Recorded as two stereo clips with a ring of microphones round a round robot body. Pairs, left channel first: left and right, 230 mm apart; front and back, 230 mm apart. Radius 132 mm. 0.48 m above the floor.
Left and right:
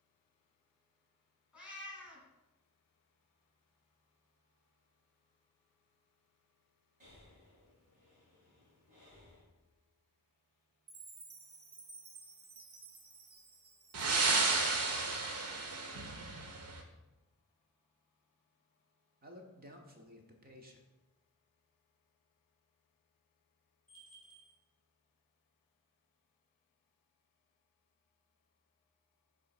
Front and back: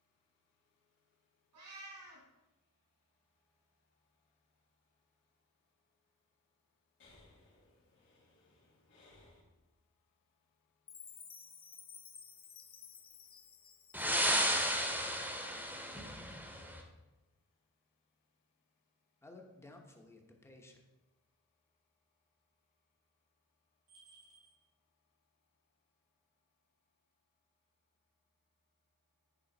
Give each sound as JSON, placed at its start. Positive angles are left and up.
{"t": 1.5, "sound": "a cat meowing", "azimuth_deg": -175, "distance_m": 3.0}
{"t": 7.0, "sound": "breathing", "azimuth_deg": -30, "distance_m": 3.5}
{"t": 10.9, "sound": "a chime", "azimuth_deg": -45, "distance_m": 0.8}
{"t": 13.9, "sound": "breathing", "azimuth_deg": -95, "distance_m": 0.9}
{"t": 19.2, "sound": "a man speaking", "azimuth_deg": -75, "distance_m": 1.1}
{"t": 23.9, "sound": "a bell", "azimuth_deg": -155, "distance_m": 2.5}